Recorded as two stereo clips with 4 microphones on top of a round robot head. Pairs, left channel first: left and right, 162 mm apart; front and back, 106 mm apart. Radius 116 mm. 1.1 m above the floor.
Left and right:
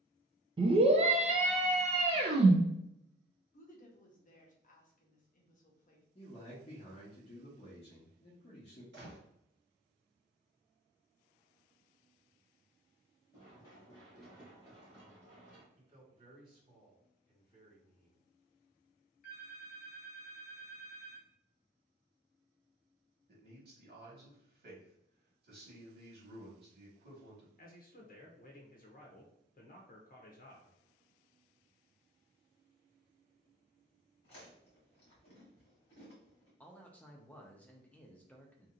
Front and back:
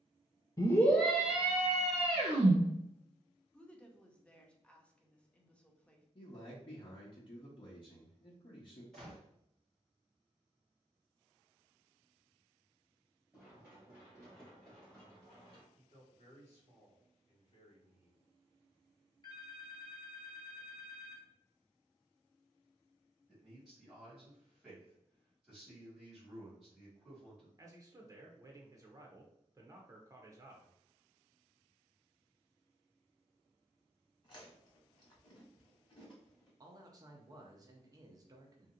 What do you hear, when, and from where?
0.6 s a scream: 45° right, 0.6 m; by 2.6 s 145° right, 1.1 m
3.5 s a woman speaking: 75° left, 0.9 m
6.2 s a man speaking: 30° left, 0.9 m
8.9 s a gunshot: 90° right, 2.0 m
13.3 s running footsteps: 105° left, 1.2 m; by 15.7 s 80° right, 1.4 m
15.8 s a man speaking: 30° right, 1.9 m
19.2 s a phone ringing: 50° left, 1.1 m
23.3 s a man speaking: 95° right, 1.7 m
27.6 s a man speaking: 115° left, 0.7 m
34.2 s chewing: 30° left, 1.4 m
36.6 s a man speaking: 165° left, 0.6 m